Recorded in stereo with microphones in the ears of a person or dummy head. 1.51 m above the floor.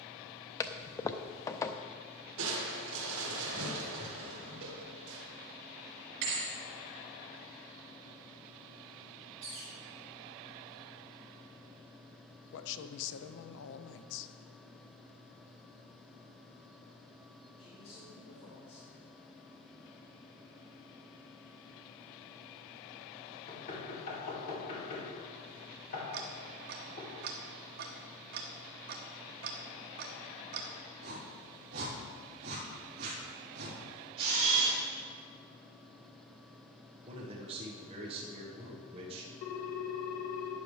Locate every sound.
0.6 s a toilet flushing: 15° left (ahead or behind), 0.5 m
2.4 s crushing: 65° right (ahead or behind), 2.0 m
6.2 s a thud: 60° right (ahead or behind), 2.5 m
9.4 s a bird: 15° right (ahead or behind), 1.1 m
12.5 s a woman speaking: 65° left (ahead or behind), 0.8 m
17.6 s a man speaking: 60° left (ahead or behind), 2.5 m
23.5 s knocking: 50° left (ahead or behind), 2.5 m
26.1 s ticking: 50° right (ahead or behind), 1.1 m
31.0 s a whoosh: 40° right (ahead or behind), 3.5 m
34.2 s a camera shutter: 30° right (ahead or behind), 3.5 m
37.0 s a man speaking: 30° right (ahead or behind), 1.4 m
39.4 s a ringtone: 55° left (ahead or behind), 1.1 m